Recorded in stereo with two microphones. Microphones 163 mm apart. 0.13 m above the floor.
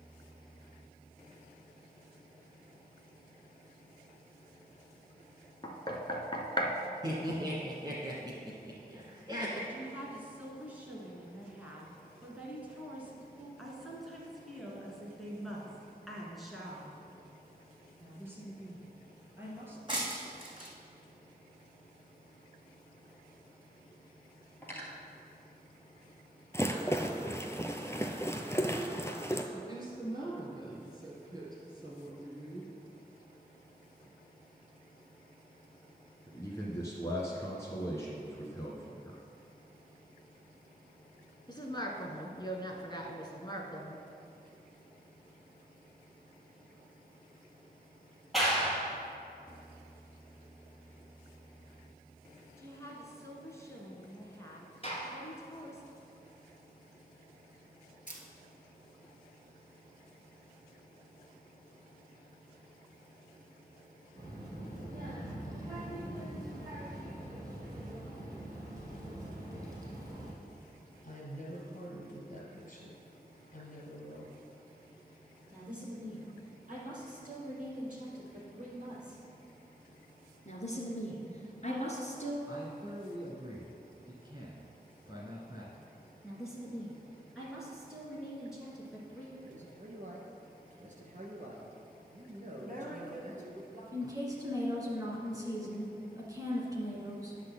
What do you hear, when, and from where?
5.6 s knocking: 30° left (ahead or behind), 0.9 m
7.0 s laughter: 25° right (ahead or behind), 1.3 m
9.7 s a woman speaking: 10° right (ahead or behind), 1.8 m
13.6 s a woman speaking: centre (ahead or behind), 1.8 m
18.0 s a woman speaking: 15° right (ahead or behind), 2.5 m
19.9 s breaking glass: 30° right (ahead or behind), 2 m
24.6 s cutlery clinking: 10° left (ahead or behind), 1.5 m
26.5 s a rattle: 15° left (ahead or behind), 0.7 m
29.5 s a woman speaking: 25° right (ahead or behind), 3 m
36.3 s a man speaking: 15° left (ahead or behind), 1.3 m
41.5 s a woman speaking: 25° left (ahead or behind), 1.2 m
48.3 s a clap: centre (ahead or behind), 2.5 m
52.6 s a woman speaking: 20° left (ahead or behind), 1.5 m
54.8 s a gunshot: 35° left (ahead or behind), 2.5 m
58.1 s a camera shutter: 55° left (ahead or behind), 1.3 m
64.2 s a child speaking: 20° right (ahead or behind), 3 m
71.0 s a woman speaking: 55° left (ahead or behind), 3 m
75.5 s a woman speaking: 50° right (ahead or behind), 3.5 m
80.5 s a woman speaking: 45° left (ahead or behind), 1.8 m
82.5 s a man speaking: 25° right (ahead or behind), 1.3 m
86.2 s a woman speaking: centre (ahead or behind), 1.9 m
89.4 s a man speaking: 50° right (ahead or behind), 1.8 m
92.5 s a woman speaking: 55° right (ahead or behind), 2.5 m
93.9 s a woman speaking: 20° right (ahead or behind), 1.7 m